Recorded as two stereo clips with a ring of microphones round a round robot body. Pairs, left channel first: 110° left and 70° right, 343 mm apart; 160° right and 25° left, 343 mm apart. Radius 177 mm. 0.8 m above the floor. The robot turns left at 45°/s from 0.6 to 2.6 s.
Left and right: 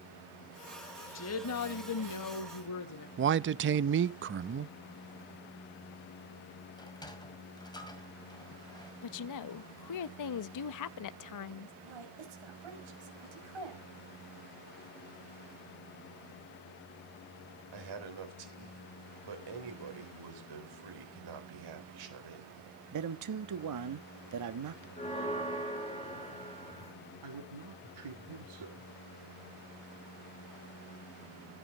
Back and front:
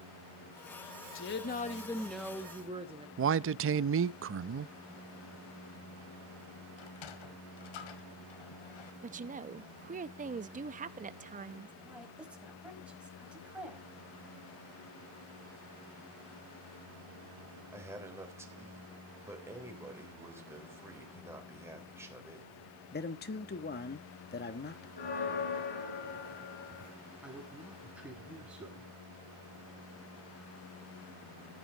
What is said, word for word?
Did not even know you were there. Why detain me, Colonel? But you know, queer things do happen at times. Right, it's outrageous, I declare. I had enough tea, but anybody who has been free cannot be happy shut in. Bet him two to one that I've not. I would not treat him so.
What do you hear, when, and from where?
1.1 s a woman speaking: 160° left, 1.5 m; by 3.1 s 95° left, 1.5 m
3.2 s a man speaking: 20° right, 0.6 m
6.8 s a sliding door: 170° right, 2 m
9.0 s a woman speaking: 90° left, 0.6 m
11.8 s a woman speaking: 65° right, 5 m
17.7 s a man speaking: 60° right, 4 m
22.9 s a man speaking: 100° right, 1.3 m
25.0 s a bell: 175° right, 9 m
27.2 s a man speaking: 65° right, 8.5 m